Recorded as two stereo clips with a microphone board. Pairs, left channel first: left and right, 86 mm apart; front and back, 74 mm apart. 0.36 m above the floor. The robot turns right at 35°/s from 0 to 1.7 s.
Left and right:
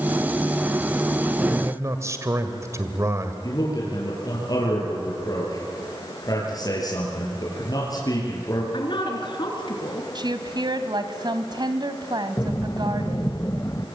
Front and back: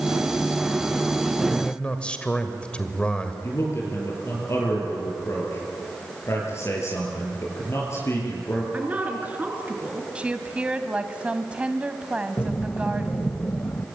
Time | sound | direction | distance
1.5 | a man speaking | 75° right | 1.8 m
3.4 | a man speaking | 50° left | 7 m
8.7 | a woman speaking | 110° left | 5 m
10.2 | a woman speaking | 110° right | 2 m
12.4 | breathing | 45° left | 1.2 m